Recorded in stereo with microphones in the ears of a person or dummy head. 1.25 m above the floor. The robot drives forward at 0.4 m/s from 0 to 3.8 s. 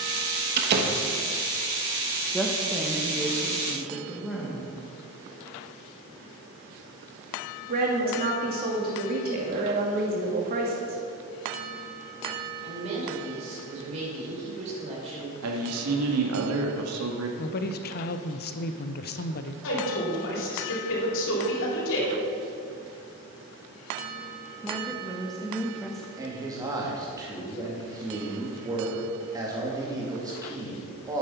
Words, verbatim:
Just then Jesus entered the room. Bread must not be sold to the retailer at unreasonable prices. And mantelpiece was made in Hebrews collection. Have you seen any other of so great? Nobody's child must sleep under somebody. I told my sister it looked so the other day. Margaret rose and impressed. And his eyes, too, like his were as are the eagle's keen.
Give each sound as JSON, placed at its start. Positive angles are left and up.
{"t": 0.6, "sound": "a door slam", "side_deg": -55, "distance_m": 1.3}
{"t": 2.3, "sound": "a woman speaking", "side_deg": -5, "distance_m": 1.0}
{"t": 7.7, "sound": "a woman speaking", "side_deg": -45, "distance_m": 2.5}
{"t": 12.6, "sound": "a woman speaking", "side_deg": -40, "distance_m": 5.0}
{"t": 15.4, "sound": "a man speaking", "side_deg": -80, "distance_m": 2.0}
{"t": 17.4, "sound": "a woman speaking", "side_deg": 45, "distance_m": 0.7}
{"t": 19.6, "sound": "a woman speaking", "side_deg": 70, "distance_m": 4.0}
{"t": 24.6, "sound": "a woman speaking", "side_deg": 5, "distance_m": 1.2}
{"t": 26.2, "sound": "a man speaking", "side_deg": -20, "distance_m": 2.5}